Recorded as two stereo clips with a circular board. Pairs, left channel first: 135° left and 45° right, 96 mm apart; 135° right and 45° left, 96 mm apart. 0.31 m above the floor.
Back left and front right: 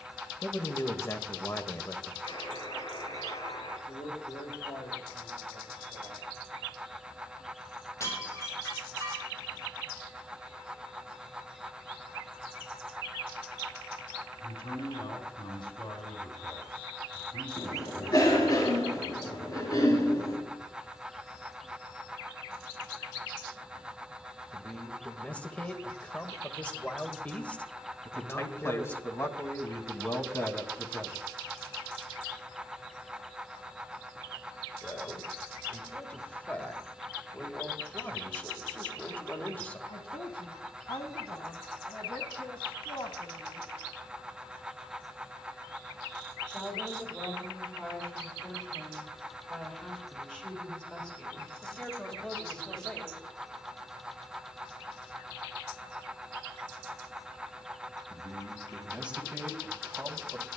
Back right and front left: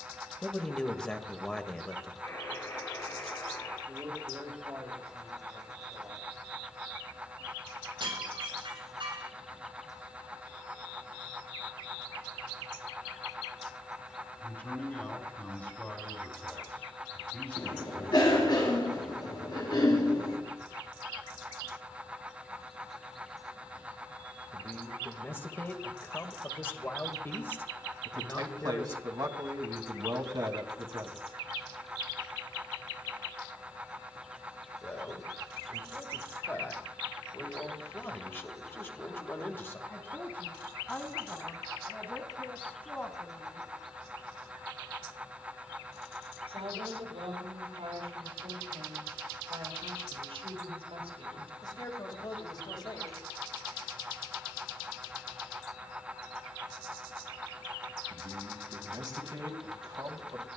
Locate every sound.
0.4 s a man speaking: 155° left, 1.2 m
2.2 s a buzzer: 165° left, 5.5 m
3.9 s a man speaking: 110° left, 5.5 m
8.0 s dishes clattering: 80° left, 8.5 m
14.4 s a man speaking: 155° left, 3 m
17.6 s a cough: 175° right, 4.5 m
24.5 s a man speaking: 165° right, 1.2 m
28.1 s a man speaking: 80° left, 1.7 m
34.8 s a man speaking: 170° right, 1.5 m
39.9 s a woman speaking: 155° left, 2.5 m
46.5 s a woman speaking: 55° left, 7 m
51.6 s a man speaking: 145° right, 2.0 m
58.1 s a man speaking: 30° left, 2.0 m